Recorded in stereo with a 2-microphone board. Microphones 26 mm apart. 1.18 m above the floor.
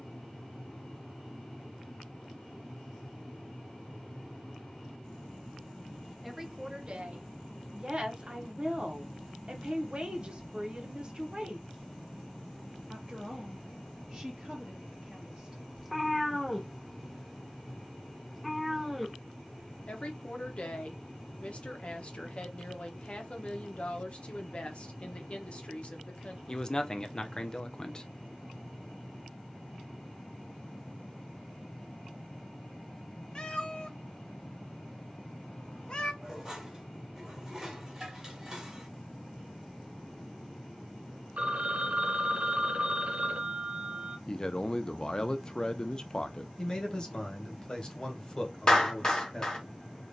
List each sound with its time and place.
6.2 s a woman speaking: centre (ahead or behind), 0.9 m; by 7.6 s 70° right (ahead or behind), 1.1 m
7.7 s a woman speaking: 35° right (ahead or behind), 1.1 m
12.9 s a woman speaking: 15° right (ahead or behind), 1.2 m
15.8 s a cat meowing: 5° right (ahead or behind), 0.8 m
19.9 s a woman speaking: 50° left (ahead or behind), 0.9 m
26.5 s a man speaking: 30° left (ahead or behind), 0.6 m
33.4 s a cat meowing: 30° left (ahead or behind), 0.7 m
36.2 s dishes clattering: 20° right (ahead or behind), 1.8 m
41.4 s a phone ringing: 70° right (ahead or behind), 0.6 m
44.3 s a man speaking: 30° left (ahead or behind), 0.6 m
46.6 s a man speaking: 30° left (ahead or behind), 1.2 m
48.7 s a clap: 25° left (ahead or behind), 1.1 m